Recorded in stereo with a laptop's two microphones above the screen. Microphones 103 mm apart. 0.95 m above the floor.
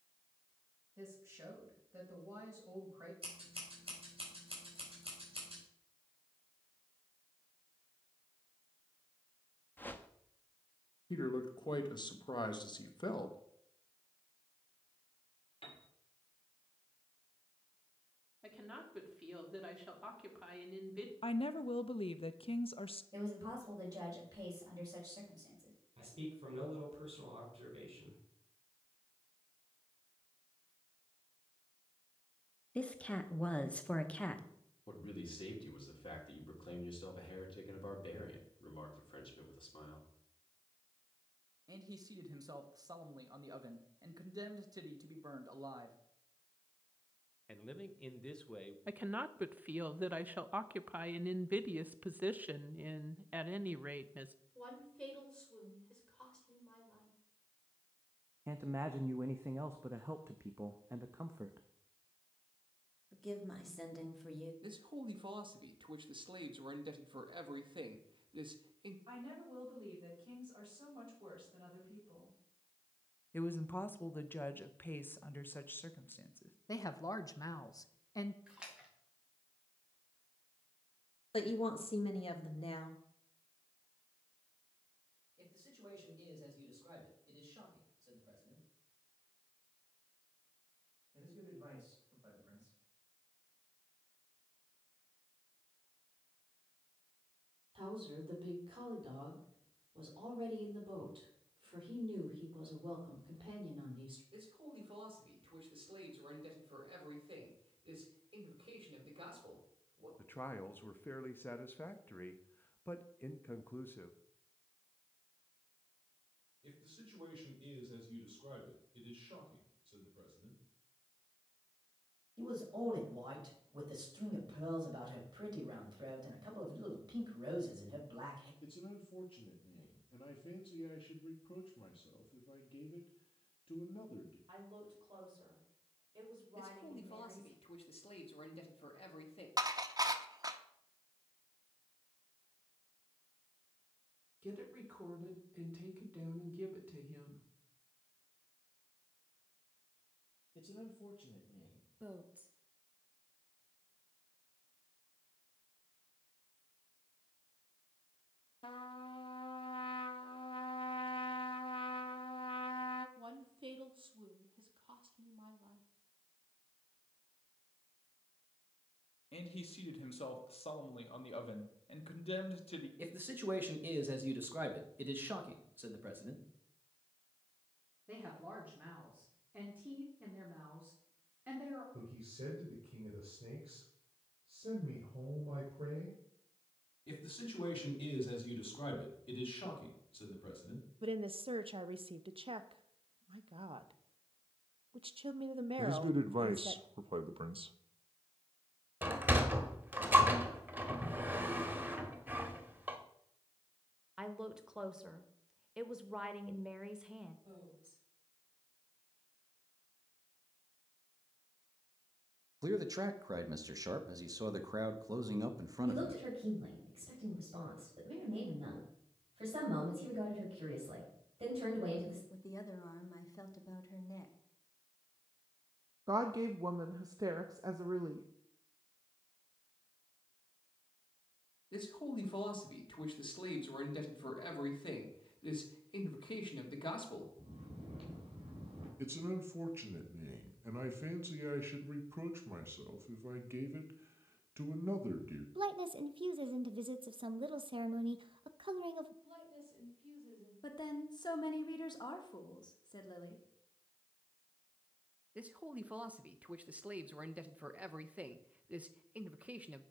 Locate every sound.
1.0 s a woman speaking: 25° right (ahead or behind), 4.5 m
3.2 s scissors: 60° right (ahead or behind), 5 m
9.8 s a whoosh: 20° left (ahead or behind), 0.5 m
11.1 s a man speaking: 50° left (ahead or behind), 1.0 m
15.6 s a piano: 70° left (ahead or behind), 1.8 m
18.4 s a woman speaking: 5° right (ahead or behind), 2.5 m
21.2 s a woman speaking: 65° left (ahead or behind), 0.6 m
23.1 s a woman speaking: 35° right (ahead or behind), 5.5 m
26.0 s a man speaking: 75° right (ahead or behind), 3.5 m
32.8 s a woman speaking: 15° left (ahead or behind), 0.7 m
34.9 s a man speaking: 55° left (ahead or behind), 2.5 m
41.7 s a man speaking: 35° right (ahead or behind), 0.9 m
47.5 s a man speaking: 10° left (ahead or behind), 0.8 m
48.9 s a woman speaking: 15° right (ahead or behind), 0.6 m
54.5 s a woman speaking: 5° left (ahead or behind), 3.5 m
58.5 s a man speaking: 25° right (ahead or behind), 0.6 m
63.1 s a woman speaking: centre (ahead or behind), 2.5 m
64.6 s a man speaking: 50° right (ahead or behind), 1.2 m
69.1 s a woman speaking: 50° right (ahead or behind), 5.5 m
73.3 s a woman speaking: 20° left (ahead or behind), 0.7 m
76.7 s a woman speaking: 35° left (ahead or behind), 0.7 m
78.5 s a splash: 10° right (ahead or behind), 2 m
81.3 s a woman speaking: 65° left (ahead or behind), 1.1 m
85.4 s a man speaking: 35° right (ahead or behind), 5.5 m
91.1 s a man speaking: 30° right (ahead or behind), 5 m
97.8 s a woman speaking: 55° right (ahead or behind), 3.5 m
104.3 s a man speaking: 60° right (ahead or behind), 3.5 m
110.2 s a man speaking: 20° left (ahead or behind), 0.7 m
116.6 s a man speaking: 55° right (ahead or behind), 5 m
122.4 s a man speaking: 45° right (ahead or behind), 4 m
128.6 s a man speaking: 60° left (ahead or behind), 1.0 m
134.5 s a woman speaking: 45° right (ahead or behind), 5.5 m
136.6 s a man speaking: 75° left (ahead or behind), 1.4 m
139.6 s dishes clattering: 40° right (ahead or behind), 0.5 m
144.4 s a woman speaking: 15° right (ahead or behind), 3.5 m
150.6 s a man speaking: 60° left (ahead or behind), 1.6 m
152.0 s a woman speaking: 15° right (ahead or behind), 0.9 m
158.6 s a trumpet: 55° left (ahead or behind), 0.6 m
163.2 s a woman speaking: 55° right (ahead or behind), 1.7 m
169.3 s a man speaking: 75° left (ahead or behind), 1.4 m
173.0 s a man speaking: 20° right (ahead or behind), 1.6 m
178.1 s a woman speaking: 15° right (ahead or behind), 2.5 m
181.9 s a man speaking: 75° right (ahead or behind), 4 m
187.1 s a man speaking: 60° left (ahead or behind), 2 m
191.0 s a woman speaking: 60° right (ahead or behind), 0.5 m
195.8 s a man speaking: 65° right (ahead or behind), 0.6 m
199.0 s a sliding door: 20° right (ahead or behind), 0.8 m
204.2 s a woman speaking: 5° right (ahead or behind), 0.8 m
207.4 s a woman speaking: 45° right (ahead or behind), 5.5 m
212.6 s a man speaking: 35° right (ahead or behind), 0.8 m
215.9 s a woman speaking: 65° right (ahead or behind), 4.5 m
222.3 s a woman speaking: 35° left (ahead or behind), 1.0 m
226.1 s a woman speaking: 35° right (ahead or behind), 0.6 m
231.7 s a man speaking: 55° left (ahead or behind), 1.6 m
237.4 s snoring: 65° right (ahead or behind), 4 m
239.0 s a man speaking: 25° right (ahead or behind), 1.3 m
245.6 s a woman speaking: 55° right (ahead or behind), 0.6 m
249.2 s a woman speaking: 65° right (ahead or behind), 4 m
250.6 s a woman speaking: 45° left (ahead or behind), 1.1 m
255.3 s a man speaking: 10° right (ahead or behind), 0.6 m